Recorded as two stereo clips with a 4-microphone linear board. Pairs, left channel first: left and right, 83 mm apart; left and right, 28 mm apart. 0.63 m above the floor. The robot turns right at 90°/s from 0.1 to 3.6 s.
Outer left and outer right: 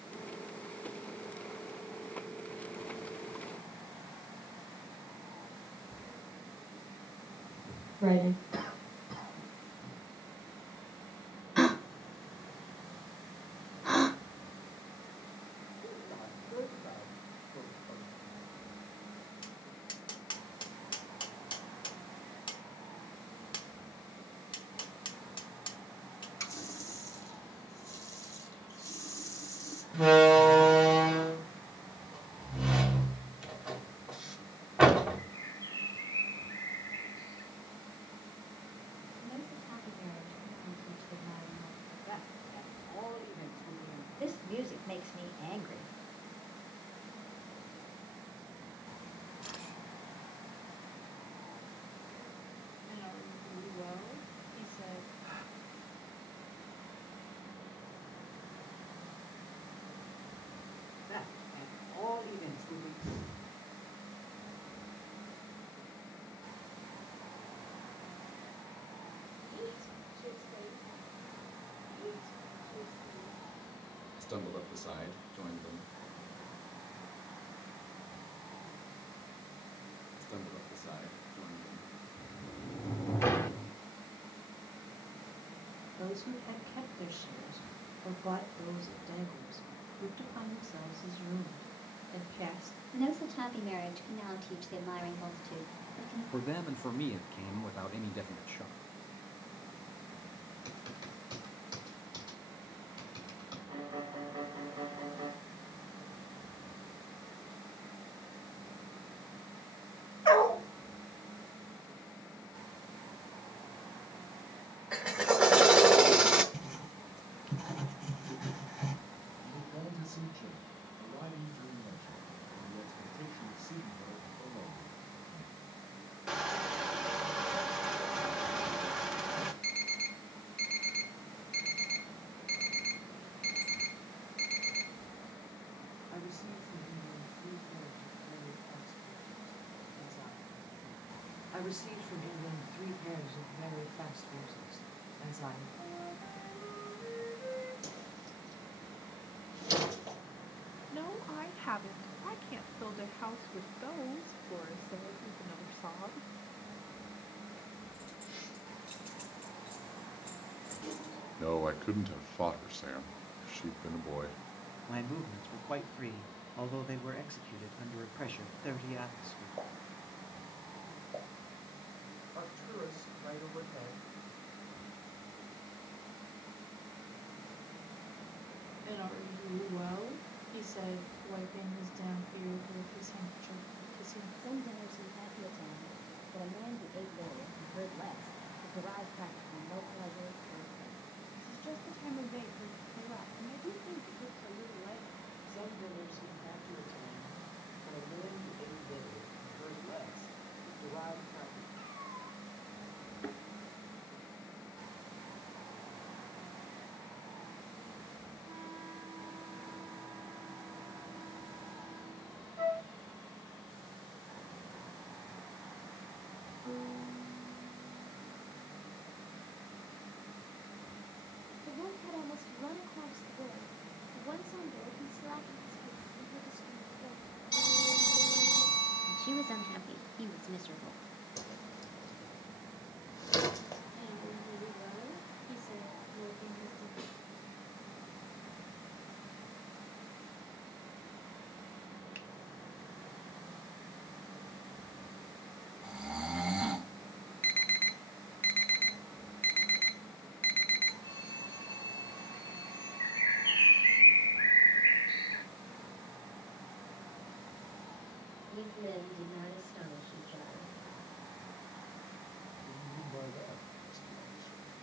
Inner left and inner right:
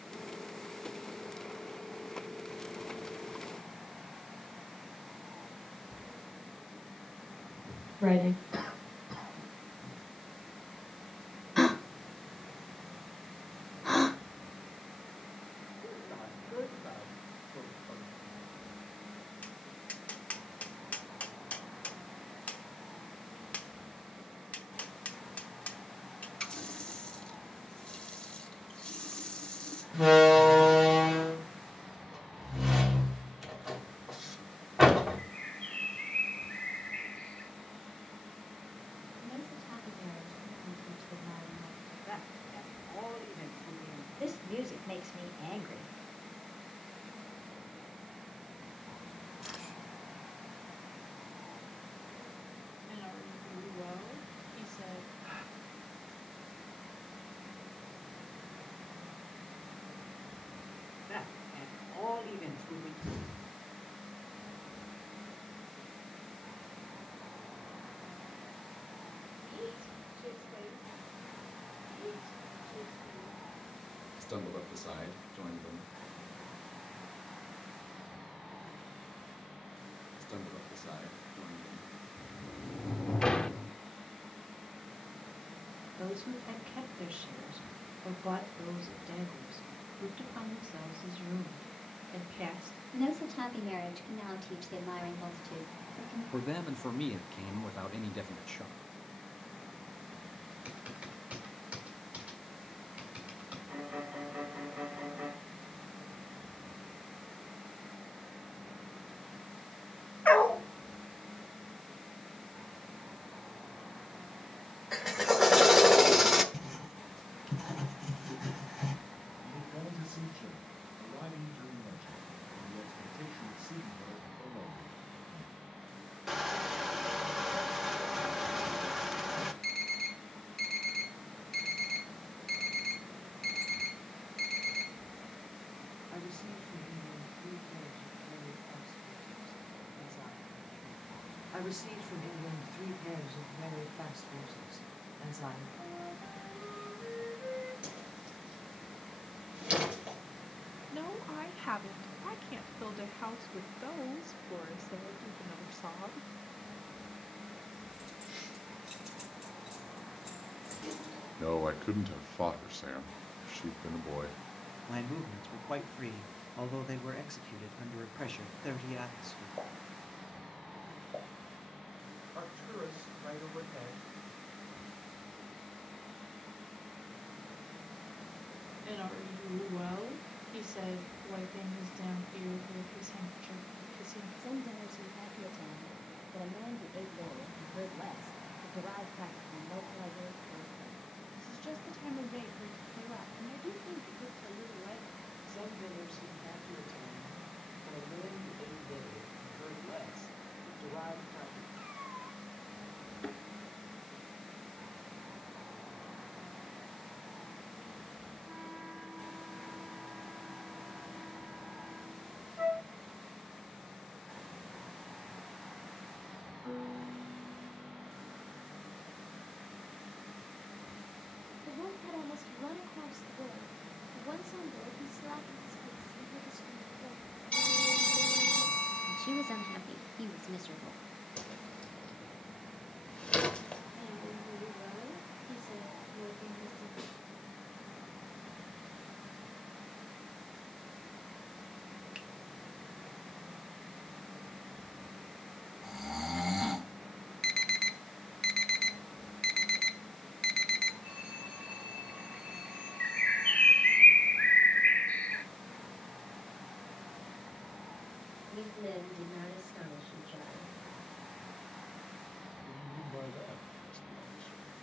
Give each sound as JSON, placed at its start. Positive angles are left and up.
{"t": 5.9, "sound": "writing", "side_deg": -60, "distance_m": 2.0}
{"t": 8.5, "sound": "a cough", "side_deg": -5, "distance_m": 3.5}
{"t": 11.6, "sound": "a gasp", "side_deg": 5, "distance_m": 0.6}
{"t": 15.8, "sound": "a man speaking", "side_deg": 70, "distance_m": 1.9}
{"t": 19.4, "sound": "tapping", "side_deg": 70, "distance_m": 0.8}
{"t": 26.4, "sound": "a running tap", "side_deg": 35, "distance_m": 1.0}
{"t": 29.9, "sound": "a door slam", "side_deg": -10, "distance_m": 1.1}
{"t": 35.2, "sound": "a bird", "side_deg": 40, "distance_m": 0.8}
{"t": 39.2, "sound": "a woman speaking", "side_deg": -20, "distance_m": 3.0}
{"t": 42.1, "sound": "a man speaking", "side_deg": 60, "distance_m": 1.9}
{"t": 44.2, "sound": "a woman speaking", "side_deg": -10, "distance_m": 1.5}
{"t": 49.4, "sound": "a camera shutter", "side_deg": -10, "distance_m": 3.5}
{"t": 52.9, "sound": "a woman speaking", "side_deg": 25, "distance_m": 1.5}
{"t": 55.2, "sound": "a gasp", "side_deg": -35, "distance_m": 2.0}
{"t": 61.1, "sound": "a man speaking", "side_deg": 45, "distance_m": 1.6}
{"t": 63.0, "sound": "an explosion", "side_deg": -40, "distance_m": 4.0}
{"t": 69.5, "sound": "a woman speaking", "side_deg": -50, "distance_m": 2.5}
{"t": 71.9, "sound": "a woman speaking", "side_deg": -35, "distance_m": 3.5}
{"t": 74.2, "sound": "a man speaking", "side_deg": 5, "distance_m": 2.5}
{"t": 80.2, "sound": "a man speaking", "side_deg": 30, "distance_m": 1.1}
{"t": 82.2, "sound": "a sliding door", "side_deg": 30, "distance_m": 0.8}
{"t": 86.0, "sound": "a woman speaking", "side_deg": -40, "distance_m": 1.7}
{"t": 92.9, "sound": "a woman speaking", "side_deg": 5, "distance_m": 1.6}
{"t": 96.3, "sound": "a man speaking", "side_deg": 20, "distance_m": 0.5}
{"t": 100.7, "sound": "typing on a keyboard", "side_deg": -60, "distance_m": 1.8}
{"t": 103.7, "sound": "a violin", "side_deg": -65, "distance_m": 1.3}
{"t": 110.2, "sound": "a dog barking", "side_deg": 65, "distance_m": 1.0}
{"t": 114.9, "sound": "a drill", "side_deg": -10, "distance_m": 0.8}
{"t": 116.5, "sound": "writing", "side_deg": -5, "distance_m": 1.3}
{"t": 119.4, "sound": "a man speaking", "side_deg": -40, "distance_m": 4.0}
{"t": 126.3, "sound": "crushing", "side_deg": -5, "distance_m": 1.0}
{"t": 129.6, "sound": "an alarm", "side_deg": 10, "distance_m": 1.7}
{"t": 136.1, "sound": "a woman speaking", "side_deg": 35, "distance_m": 1.3}
{"t": 141.5, "sound": "a woman speaking", "side_deg": -10, "distance_m": 1.5}
{"t": 145.8, "sound": "a flute", "side_deg": -15, "distance_m": 5.0}
{"t": 147.8, "sound": "a whoosh", "side_deg": -45, "distance_m": 4.0}
{"t": 150.9, "sound": "a woman speaking", "side_deg": 20, "distance_m": 0.6}
{"t": 157.6, "sound": "keys jangling", "side_deg": -20, "distance_m": 3.5}
{"t": 161.4, "sound": "a man speaking", "side_deg": 5, "distance_m": 0.7}
{"t": 164.9, "sound": "a man speaking", "side_deg": 15, "distance_m": 0.8}
{"t": 169.6, "sound": "a pop", "side_deg": -30, "distance_m": 1.1}
{"t": 172.3, "sound": "a woman speaking", "side_deg": -55, "distance_m": 2.5}
{"t": 178.8, "sound": "a woman speaking", "side_deg": -35, "distance_m": 1.2}
{"t": 184.4, "sound": "a woman speaking", "side_deg": -20, "distance_m": 0.7}
{"t": 191.4, "sound": "a woman speaking", "side_deg": 25, "distance_m": 0.9}
{"t": 195.5, "sound": "a woman speaking", "side_deg": 25, "distance_m": 1.8}
{"t": 201.8, "sound": "a cat meowing", "side_deg": -60, "distance_m": 0.7}
{"t": 203.2, "sound": "a thud", "side_deg": 20, "distance_m": 1.8}
{"t": 208.4, "sound": "a flute", "side_deg": -60, "distance_m": 2.5}
{"t": 212.6, "sound": "a flute", "side_deg": -35, "distance_m": 3.5}
{"t": 216.6, "sound": "a piano", "side_deg": -45, "distance_m": 1.2}
{"t": 221.7, "sound": "a woman speaking", "side_deg": -15, "distance_m": 0.8}
{"t": 227.5, "sound": "a phone ringing", "side_deg": 55, "distance_m": 1.7}
{"t": 229.1, "sound": "a woman speaking", "side_deg": 10, "distance_m": 0.7}
{"t": 231.4, "sound": "a whoosh", "side_deg": 45, "distance_m": 1.1}
{"t": 233.9, "sound": "a woman speaking", "side_deg": -35, "distance_m": 4.0}
{"t": 237.0, "sound": "a snare drum", "side_deg": 10, "distance_m": 1.4}
{"t": 242.2, "sound": "a finger snap", "side_deg": -30, "distance_m": 0.7}
{"t": 245.8, "sound": "snoring", "side_deg": -10, "distance_m": 0.6}
{"t": 247.4, "sound": "an alarm", "side_deg": 25, "distance_m": 0.5}
{"t": 251.0, "sound": "a phone ringing", "side_deg": -60, "distance_m": 2.5}
{"t": 253.0, "sound": "a bird", "side_deg": 60, "distance_m": 0.6}
{"t": 258.5, "sound": "a woman speaking", "side_deg": -35, "distance_m": 3.0}
{"t": 262.6, "sound": "a man speaking", "side_deg": 45, "distance_m": 1.0}